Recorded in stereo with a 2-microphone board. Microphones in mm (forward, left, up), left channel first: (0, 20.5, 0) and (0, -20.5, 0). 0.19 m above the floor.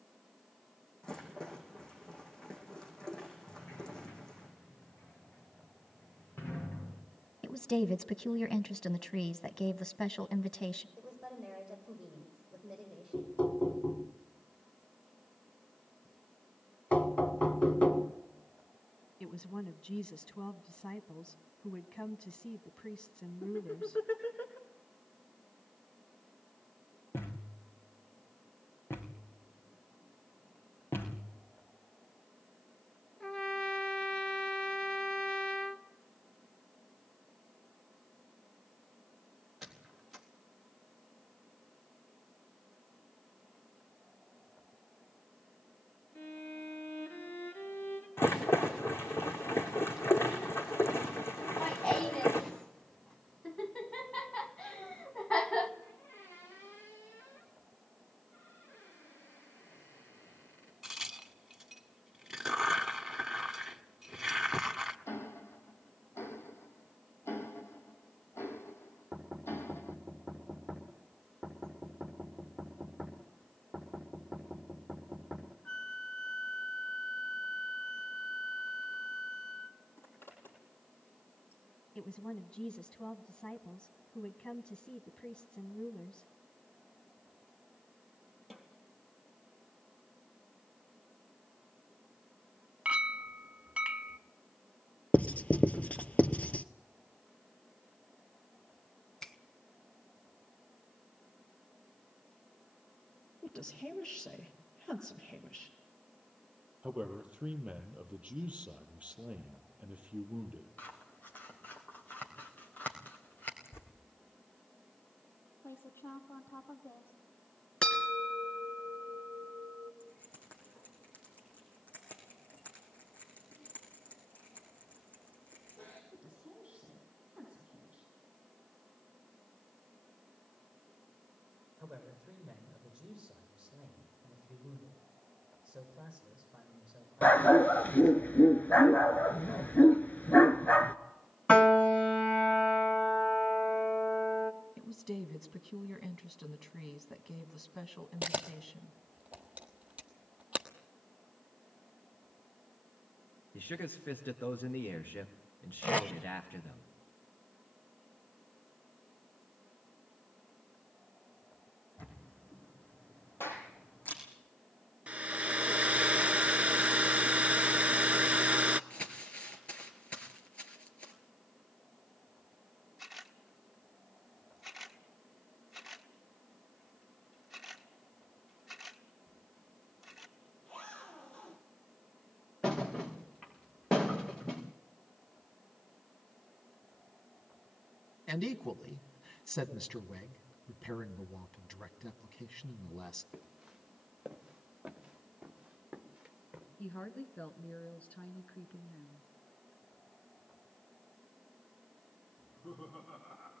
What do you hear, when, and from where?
1.0 s a rattle: 20° left (ahead or behind), 8 m
3.5 s a sliding door: 55° left (ahead or behind), 7 m
7.4 s a woman speaking: 15° left (ahead or behind), 1.0 m
11.0 s a woman speaking: 10° right (ahead or behind), 9 m
13.1 s knocking: 35° left (ahead or behind), 1.5 m
19.2 s a woman speaking: 20° left (ahead or behind), 1.1 m
23.4 s laughter: 50° left (ahead or behind), 1.9 m
27.1 s a thud: 80° left, 3.5 m
33.2 s a trumpet: 20° left (ahead or behind), 1.5 m
39.6 s a squeak: centre (ahead or behind), 3.5 m
46.1 s a violin: 65° left (ahead or behind), 3.5 m
48.2 s a rattle: 85° left, 5 m
51.4 s laughter: 20° left (ahead or behind), 1.8 m
55.8 s a squeak: 60° left (ahead or behind), 6.5 m
60.8 s a crack: 10° right (ahead or behind), 1.6 m
65.1 s ticking: 85° left, 1.2 m
69.1 s knocking: 10° right (ahead or behind), 6 m
75.7 s a flute: 20° left (ahead or behind), 0.9 m
80.0 s a zipper: 70° left (ahead or behind), 7 m
82.0 s a woman speaking: 25° left (ahead or behind), 1.2 m
88.5 s a snare drum: centre (ahead or behind), 4 m
92.8 s a clink: 30° right (ahead or behind), 1.1 m
95.1 s writing: 40° left (ahead or behind), 0.8 m
99.2 s a finger snap: 10° left (ahead or behind), 1.5 m
103.4 s a woman speaking: 15° left (ahead or behind), 4.5 m
106.8 s a man speaking: 30° right (ahead or behind), 5 m
110.8 s scissors: 45° left (ahead or behind), 4.5 m
113.7 s tearing paper: 85° left, 4.5 m
115.6 s a woman speaking: 75° left (ahead or behind), 5 m
117.8 s a bell: 25° left (ahead or behind), 3 m
120.0 s keys jangling: 40° left (ahead or behind), 6.5 m
126.1 s a woman speaking: 20° right (ahead or behind), 6.5 m
131.8 s a man speaking: 10° right (ahead or behind), 7 m
137.2 s a dog barking: 45° left (ahead or behind), 0.7 m
141.5 s a piano: 30° left (ahead or behind), 1.7 m
144.8 s a woman speaking: centre (ahead or behind), 1.4 m
148.2 s a camera shutter: 35° right (ahead or behind), 1.3 m
153.5 s a man speaking: 55° left (ahead or behind), 3 m
155.8 s tape being pulled: 35° left (ahead or behind), 2 m
162.0 s a camera shutter: 45° left (ahead or behind), 5 m
163.4 s a clap: 75° left (ahead or behind), 5 m
165.1 s a hair dryer: 35° right (ahead or behind), 0.7 m
168.9 s crumpling: 30° left (ahead or behind), 3.5 m
173.0 s a camera shutter: 5° right (ahead or behind), 1.5 m
179.3 s a zipper: 25° left (ahead or behind), 3.5 m
182.6 s a thud: 20° left (ahead or behind), 5.5 m
188.3 s a man speaking: 15° left (ahead or behind), 1.2 m
193.3 s footsteps: 10° right (ahead or behind), 1.3 m; by 196.7 s 20° right (ahead or behind), 3.5 m
196.8 s a woman speaking: 35° left (ahead or behind), 2.5 m
202.4 s laughter: 25° left (ahead or behind), 7.5 m